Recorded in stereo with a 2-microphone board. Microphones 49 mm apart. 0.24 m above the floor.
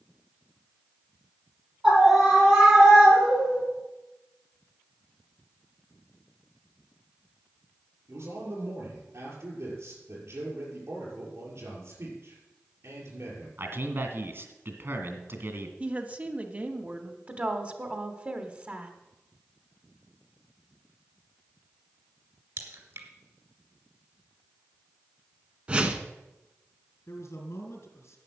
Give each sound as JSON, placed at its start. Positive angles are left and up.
{"t": 1.8, "sound": "a scream", "side_deg": -10, "distance_m": 6.5}
{"t": 8.1, "sound": "a man speaking", "side_deg": -65, "distance_m": 6.0}
{"t": 13.6, "sound": "a man speaking", "side_deg": -50, "distance_m": 2.0}
{"t": 15.8, "sound": "a woman speaking", "side_deg": -30, "distance_m": 1.4}
{"t": 17.3, "sound": "a woman speaking", "side_deg": -30, "distance_m": 1.1}
{"t": 22.6, "sound": "a crack", "side_deg": -60, "distance_m": 2.0}
{"t": 25.7, "sound": "a whoosh", "side_deg": -25, "distance_m": 1.1}
{"t": 27.1, "sound": "a man speaking", "side_deg": 65, "distance_m": 2.5}